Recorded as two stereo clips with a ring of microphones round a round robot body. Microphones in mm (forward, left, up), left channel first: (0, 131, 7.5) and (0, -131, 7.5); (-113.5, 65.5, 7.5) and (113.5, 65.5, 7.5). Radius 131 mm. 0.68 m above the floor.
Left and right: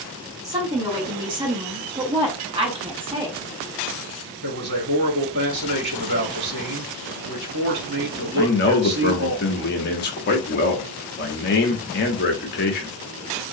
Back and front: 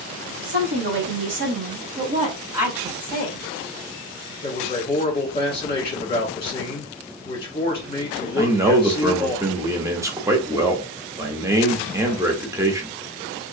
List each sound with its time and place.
0.4 s a woman speaking: 15° right, 1.7 m; by 3.4 s 145° right, 0.8 m
4.4 s a man speaking: 115° right, 1.6 m
8.4 s a man speaking: 70° left, 1.0 m